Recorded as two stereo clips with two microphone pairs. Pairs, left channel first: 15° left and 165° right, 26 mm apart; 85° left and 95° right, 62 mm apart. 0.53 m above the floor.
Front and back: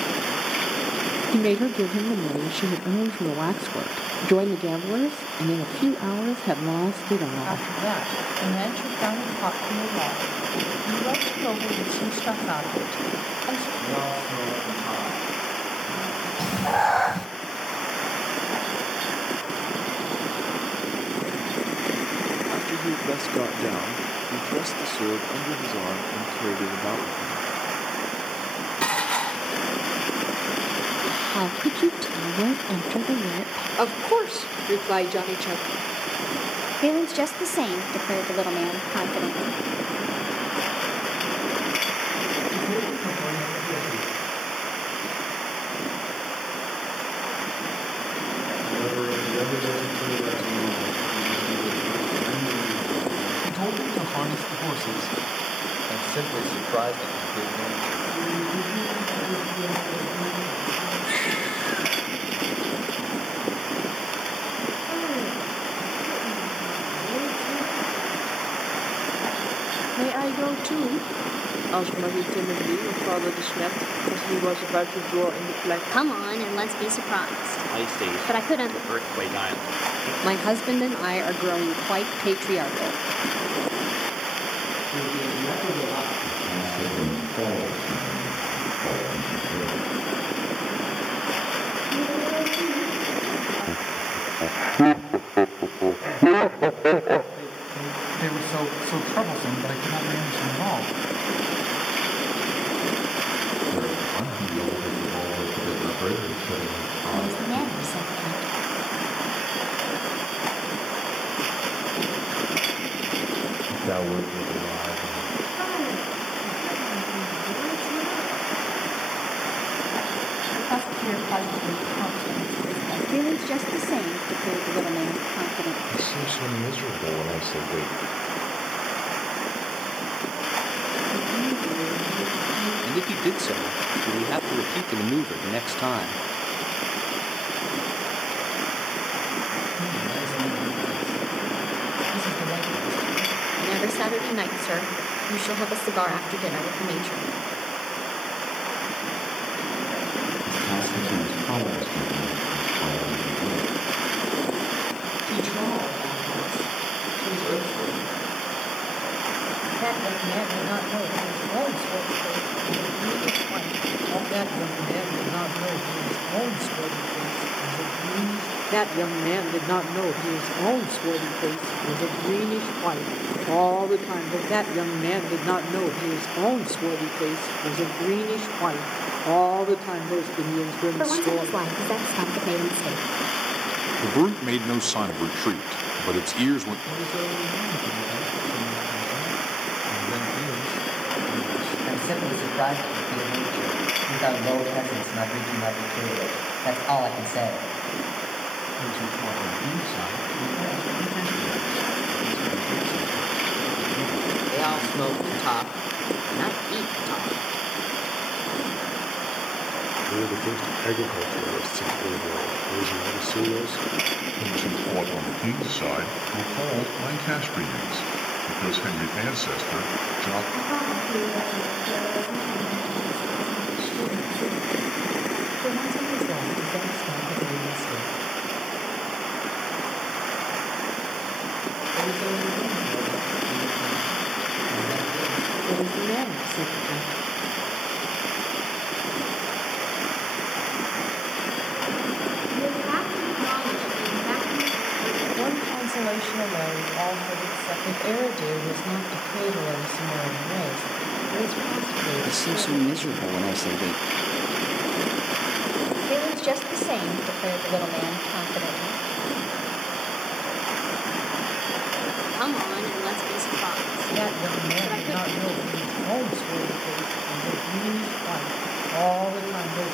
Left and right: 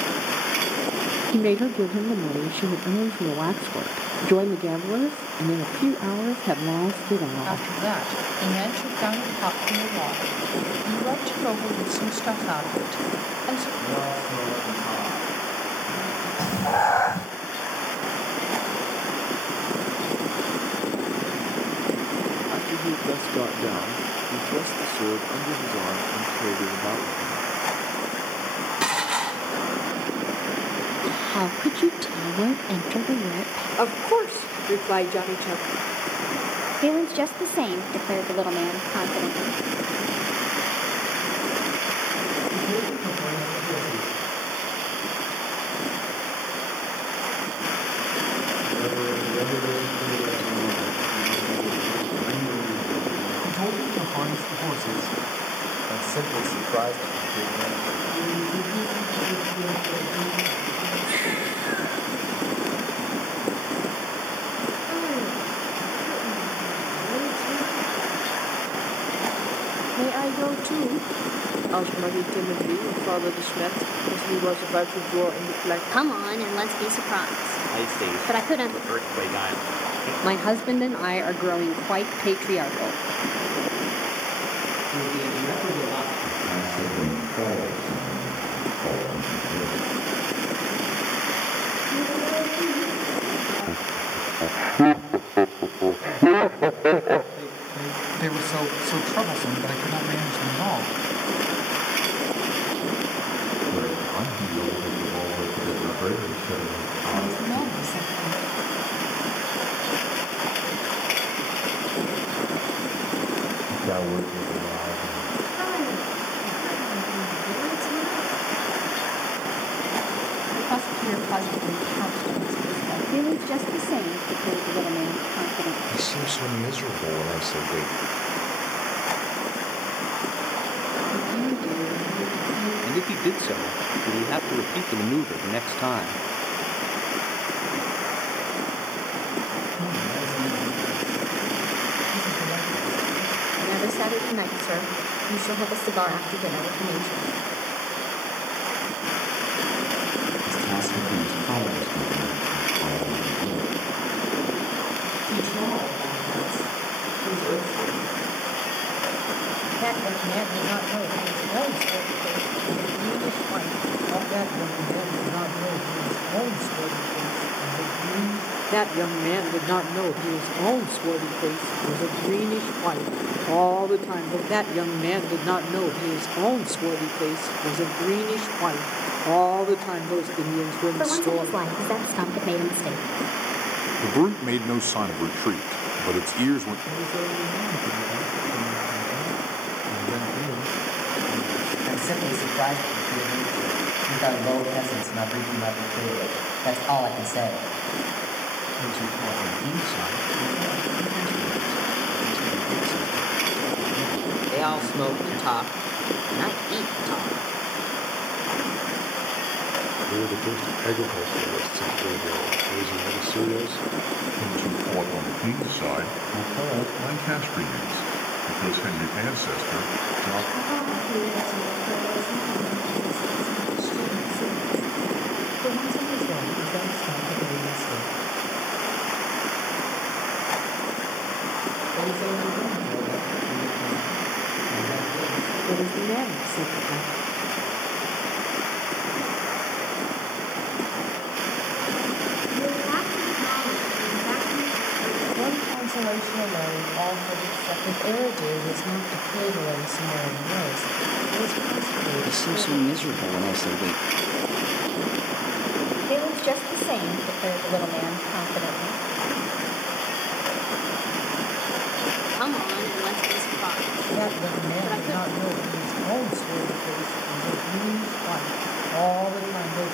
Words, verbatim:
He made her give him the money she had earned from the waxwork, joined the gamblers, and in a few hours had lost it all. After that, the man took down a pot from the wall and rubbed him over with some stuff out of it, and so after he had thus got down, he thrust the sword under his arm and carried it about with him. How could you tell where it entered or where it passed? Of course, replied Johnny Chuck. Feeling's just the same, declared the little man confidently. He told him to harness the horses and simply surprised them with his answer. Asked Maggie timidly, and Father de Smet, as he was about to draw in the flag. Come on, and let's be surprised. I see. But I couldn't. Earthquake Island. My husband and I are growing quite patriarchal. They were so so troublesome that I could not manage them at all. That word was alive. The prosecutor positively countenanced this. Feeling's just the same, declared the little man confidently. I seem so miserable when I say wait. And if he did so, would he have to repeat the maneuver the next time? Another Saturday night, sir. You shall have a cigar after dinner with the major. That young man did not know he was own sporting face. The greenish white. That young man did not know he was own sporting face. That young man did not know his own swarthy face was a greenish white all the time. But that young man did not know his own swarthy face was a greenish white all the time. Those Indians were in the storm. For once in his life, that stuff that made a mistake. The brute made no sign of retreat, but its ears went... I'm simply surprised at the nature. With our low peasants not reading my material. That's all I can say. What you call an insight, they all smoke to talk, and I eat to talk. We are the first agriculturalists in the world. Raising all the cereals. Those who fought on the king's side were called Lancastrians, because Henry's ancestor, John... What is the matter? said the captain. One consolation alone all had accepted. If Eridu was not the cradle in Sumerian race, it was possible. I seem so miserable when I say wait. Feeling's just the same, declared the little man confidently. Come on, and let's be surprised. That young man did not know his own swarthy face was a greenish white all the time. Those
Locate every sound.
1.3 s a woman speaking: 110° right, 0.7 m
7.5 s a woman speaking: 15° right, 3 m
13.8 s a man speaking: 115° left, 6.5 m
16.4 s a cat meowing: 100° left, 0.5 m
22.5 s a man speaking: 55° right, 0.7 m
28.8 s dishes clattering: 20° right, 1.3 m
31.0 s a woman speaking: 15° right, 0.6 m
33.8 s a woman speaking: 130° left, 1.5 m
36.8 s a woman speaking: 75° right, 1.0 m
42.5 s a man speaking: 35° left, 9.5 m
48.6 s a man speaking: 145° left, 8 m
53.4 s a man speaking: 60° right, 3.5 m
55.9 s a man speaking: 140° right, 2.5 m
58.1 s a man speaking: 80° left, 9 m
61.0 s a baby crying: 35° right, 5.5 m
64.9 s a woman speaking: 5° left, 8.5 m
70.0 s a woman speaking: 145° right, 1.1 m
75.9 s a woman speaking: 25° right, 1.0 m
77.7 s a man speaking: 140° right, 1.3 m
80.2 s a woman speaking: 110° left, 0.8 m
84.9 s a man speaking: 10° left, 5 m
86.2 s a man speaking: 100° left, 9 m
91.9 s a woman speaking: 135° left, 8 m
93.7 s laughter: 50° right, 0.6 m
97.4 s a man speaking: straight ahead, 3 m
103.7 s a man speaking: 160° right, 4 m
107.1 s a woman speaking: 110° left, 4 m
113.7 s a man speaking: 125° right, 2 m
115.6 s a woman speaking: 10° right, 6.5 m
120.5 s a woman speaking: 10° left, 4 m
123.1 s a woman speaking: 75° right, 0.8 m
125.9 s a man speaking: straight ahead, 2 m
131.1 s a woman speaking: 170° right, 6.5 m
132.8 s a man speaking: 100° left, 0.6 m
139.8 s a man speaking: 70° right, 4 m
143.6 s a woman speaking: 75° right, 3 m
150.5 s a man speaking: 40° left, 5.5 m
155.3 s a woman speaking: 130° left, 8.5 m
159.8 s a woman speaking: 155° left, 3 m
164.3 s a woman speaking: 70° right, 3 m
168.7 s a woman speaking: 25° left, 1.2 m
174.5 s a woman speaking: 15° right, 1.3 m
181.0 s a woman speaking: 160° right, 1.7 m
184.0 s a man speaking: 110° right, 0.8 m
186.9 s a man speaking: 50° right, 7 m
191.9 s a man speaking: 40° left, 5 m
198.8 s a man speaking: straight ahead, 4.5 m
204.5 s a man speaking: 20° right, 1.9 m
210.1 s a man speaking: 30° right, 1.2 m
214.4 s a man speaking: 45° right, 3.5 m
220.5 s a woman speaking: 50° left, 9.5 m
225.6 s a woman speaking: 120° left, 2.5 m
232.0 s a man speaking: 135° left, 8.5 m
235.7 s a woman speaking: 35° left, 1.6 m
242.5 s a woman speaking: 140° left, 7 m
245.4 s a woman speaking: 75° right, 3 m
247.8 s a woman speaking: 50° left, 2.5 m
252.2 s a man speaking: 130° left, 0.7 m
256.1 s a woman speaking: 145° left, 2.5 m
262.3 s a woman speaking: 150° left, 1.7 m
264.1 s a woman speaking: 55° left, 3 m